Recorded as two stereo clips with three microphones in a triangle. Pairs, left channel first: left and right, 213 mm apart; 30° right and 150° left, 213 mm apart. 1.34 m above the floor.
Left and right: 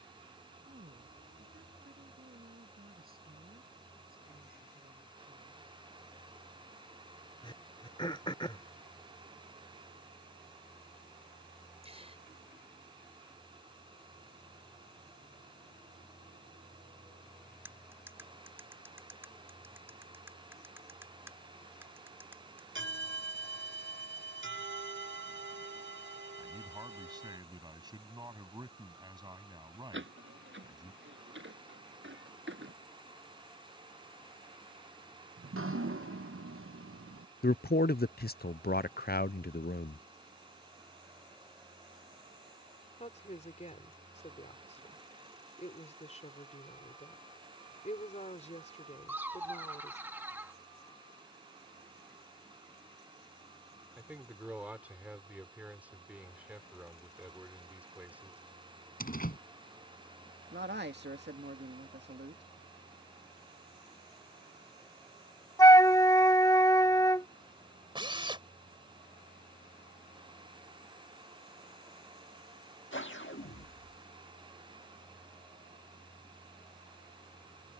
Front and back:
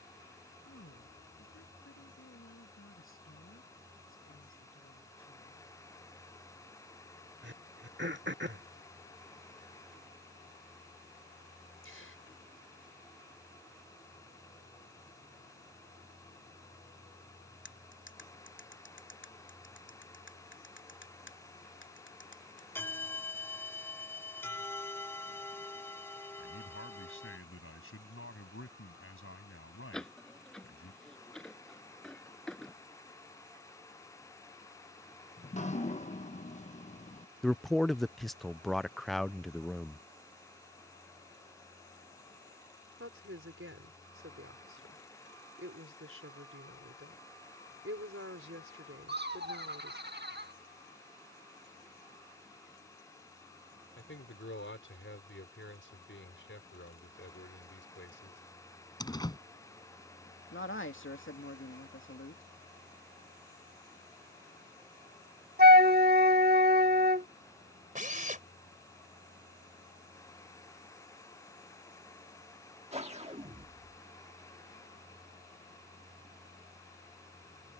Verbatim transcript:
Oh, I got quite overwhelmed by the small experiences that I had planned. I need hardly say that I should not have written as I now write. The report of the pistol brought a crowd into the room. "That's his again," said the officer. It was the Cheverdino Rebel. "It was ours yesterday, but now it is..." I think the girl ought to have the appearance of being chaperoned with Edward in these places. "Not I, sir," said Morgan with a salute.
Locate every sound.
0.6 s a woman speaking: 45° right
7.4 s throat clearing: 150° left
11.8 s a gasp: 25° right
17.6 s cutlery clinking: 10° right
22.8 s a bell: 110° right
26.4 s a man speaking: 20° right
29.9 s a door slam: 115° right
35.4 s dripping: 90° right
37.4 s a man speaking: 60° left
43.0 s a woman speaking: 145° left
49.1 s laughter: 170° right
54.0 s a man speaking: 5° right
59.0 s a door slam: 40° left
60.5 s a man speaking: 50° right
65.6 s a flute: 155° left
68.0 s a drill: 155° right
72.9 s a whoosh: 95° left